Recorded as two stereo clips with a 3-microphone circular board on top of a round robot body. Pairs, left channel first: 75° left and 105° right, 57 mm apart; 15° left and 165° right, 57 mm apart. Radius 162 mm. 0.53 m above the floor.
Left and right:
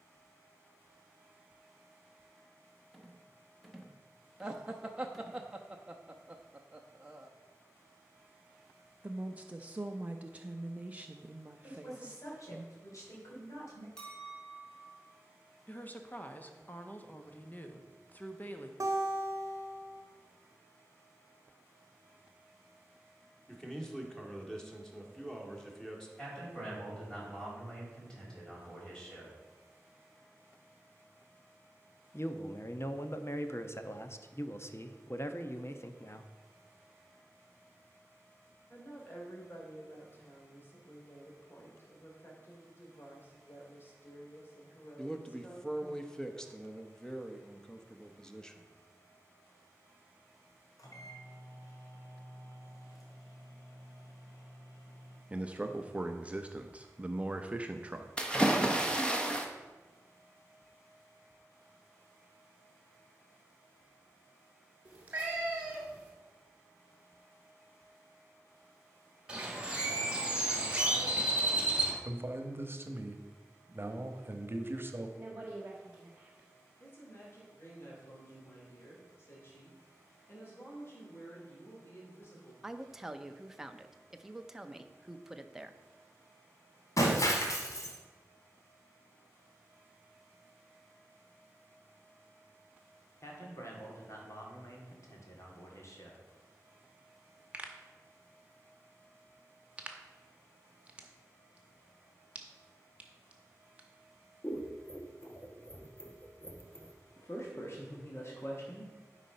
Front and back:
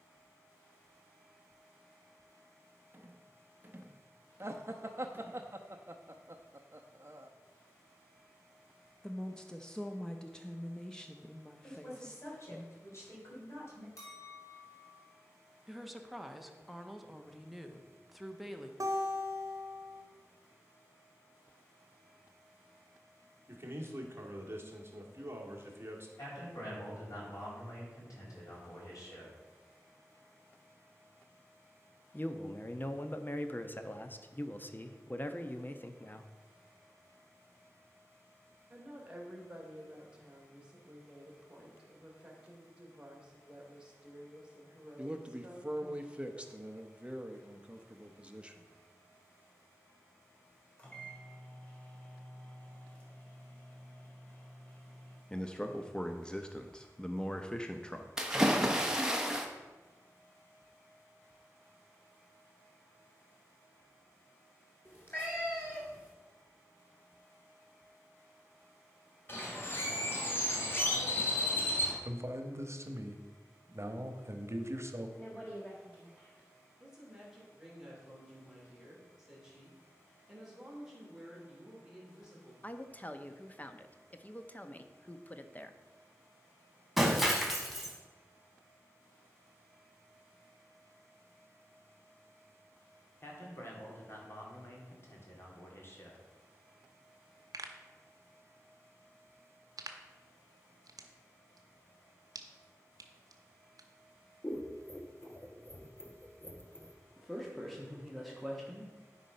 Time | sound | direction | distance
2.9 | a rattle | 165° left | 1.4 m
4.4 | laughter | 175° right | 0.8 m
9.0 | a woman speaking | 55° right | 0.7 m
11.6 | a woman speaking | 55° left | 3 m
14.0 | a clink | straight ahead | 3.5 m
15.7 | a woman speaking | 110° left | 1.1 m
18.8 | a guitar | 135° right | 0.8 m
23.5 | a man speaking | 155° left | 1.8 m
26.2 | a man speaking | 5° right | 4.5 m
32.1 | a man speaking | 60° left | 0.9 m
38.7 | a woman speaking | 125° left | 2 m
45.0 | a man speaking | 140° left | 1.1 m
50.8 | a microwave | 85° left | 1.7 m
55.3 | a man speaking | 50° right | 0.7 m
58.2 | a splash | 130° left | 1.4 m
64.8 | a cat meowing | 40° right | 1.9 m
69.3 | a bird | 35° right | 1.7 m
72.0 | a man speaking | 145° right | 1.1 m
75.2 | a woman speaking | 40° right | 1.6 m
76.8 | a woman speaking | 120° left | 3 m
82.6 | a woman speaking | 30° right | 0.8 m
87.0 | breaking glass | 110° left | 0.8 m
93.2 | a man speaking | 55° left | 2.5 m
97.5 | a pop | 175° right | 0.7 m
104.4 | scissors | 50° left | 1.3 m
107.2 | a man speaking | 105° left | 1.3 m